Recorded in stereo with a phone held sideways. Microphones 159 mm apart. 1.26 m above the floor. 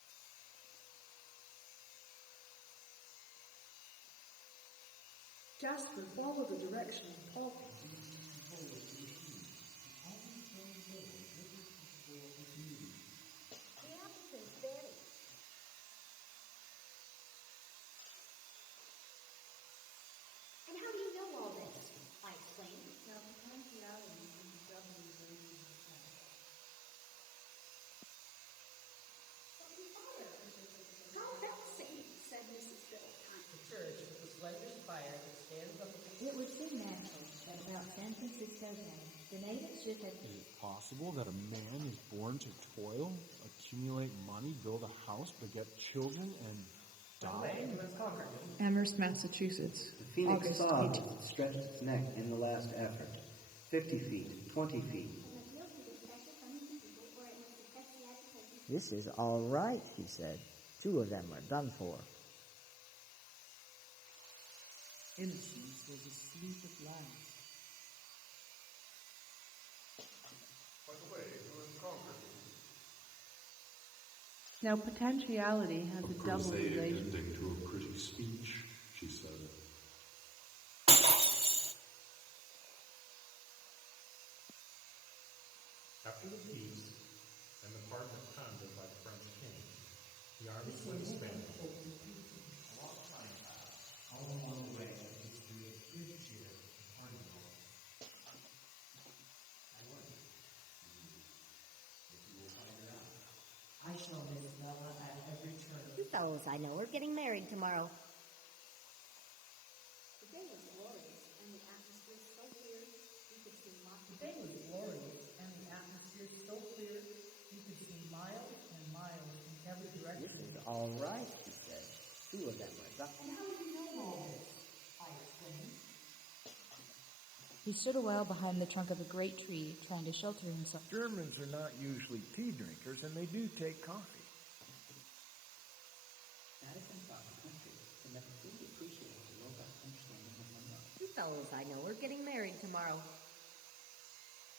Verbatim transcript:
Jasper followed the direction of Paul. And how do you know all this? I explained. Now, potentiality is doubly raising the sound. But your father, God Betsy, said Missus Phil. The church with the slender spire that stands up against. It would seem natural that about San Francisco Bay, the natives should have. Is it possible that a man is born to toil, accumulate money, build a house, beget children, and die? Amherst, Massachusetts. The Phoenix saw stretched its neck in the last effort. Fifty feet, twenty feet. This is all right, he said. Two of them are done for. Innocence was asleep at last. By the way, who is conquered? Now, potentiality has a, a double relation. Ending to a pretty speech, she said. After the peace and the pardon of Conde by the French king, the armies went Spain. A long time passed. All along the way, the history of good cheer and party world. I wonder if you will find it out. I shall miss Bella at every turn. You fellows I know are getting married tomorrow. The day was glorious, and the atmosphere so clear you could see miles. The day was glorious, and the atmosphere so clear you could see miles and miles in every direction. This is all right, he said. Two of them were up. And how do you know all this? I explained. He stood a while behind the trunk of a great tree, trying to shelter himself. Germans are not usually tea drinkers, and they do take coffee. Madison thought the country and never fully appreciated the robust understanding of one another. You fellows I know are getting married tomorrow.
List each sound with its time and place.
5.6 s a woman speaking: 85° left, 3 m
7.6 s a man speaking: 70° left (ahead or behind), 7 m
13.8 s a woman speaking: 15° left (ahead or behind), 2.5 m
20.7 s a woman speaking: 55° left (ahead or behind), 5 m
23.0 s a woman speaking: 80° left, 5.5 m
29.6 s a woman speaking: 75° left (ahead or behind), 6.5 m
31.1 s a woman speaking: 65° left (ahead or behind), 3 m
33.5 s a woman speaking: 5° right (ahead or behind), 6.5 m
36.2 s a woman speaking: 30° right (ahead or behind), 3.5 m
40.2 s a man speaking: 40° right (ahead or behind), 0.7 m
47.2 s a man speaking: 55° left (ahead or behind), 5.5 m
48.6 s a woman speaking: 65° right (ahead or behind), 1.0 m
50.0 s a man speaking: 60° left (ahead or behind), 3 m
55.2 s a woman speaking: 5° right (ahead or behind), 4.5 m
58.7 s a man speaking: 20° left (ahead or behind), 0.5 m
65.2 s a woman speaking: 60° right (ahead or behind), 1.5 m
70.9 s a man speaking: centre (ahead or behind), 6.5 m
74.6 s a woman speaking: 10° right (ahead or behind), 1.4 m
76.0 s a man speaking: 40° left (ahead or behind), 4.5 m
80.9 s breaking glass: 40° right (ahead or behind), 0.9 m
86.0 s a man speaking: 20° left (ahead or behind), 5 m
90.6 s a woman speaking: 30° left (ahead or behind), 6.5 m
92.7 s a man speaking: 40° left (ahead or behind), 8 m
94.1 s a man speaking: 65° left (ahead or behind), 9 m
99.7 s a man speaking: 75° left (ahead or behind), 6.5 m
103.8 s a woman speaking: 50° left (ahead or behind), 9 m
106.0 s a woman speaking: 50° right (ahead or behind), 0.6 m
110.2 s a woman speaking: 20° right (ahead or behind), 4 m
114.1 s a woman speaking: 10° right (ahead or behind), 6.5 m
120.2 s a man speaking: 15° left (ahead or behind), 2 m
123.2 s a woman speaking: 25° left (ahead or behind), 4.5 m
127.7 s a woman speaking: 35° left (ahead or behind), 0.9 m
130.9 s a man speaking: 15° right (ahead or behind), 0.9 m
136.6 s a man speaking: 40° right (ahead or behind), 3.5 m
141.0 s a woman speaking: 75° right (ahead or behind), 1.0 m